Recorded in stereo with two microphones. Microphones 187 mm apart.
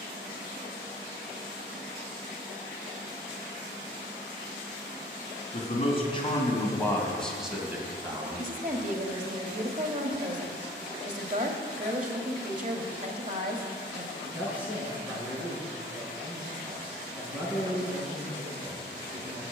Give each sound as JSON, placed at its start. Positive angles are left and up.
{"t": 5.5, "sound": "a man speaking", "side_deg": 35, "distance_m": 2.5}
{"t": 8.4, "sound": "a woman speaking", "side_deg": -45, "distance_m": 1.5}
{"t": 14.2, "sound": "a man speaking", "side_deg": -10, "distance_m": 4.5}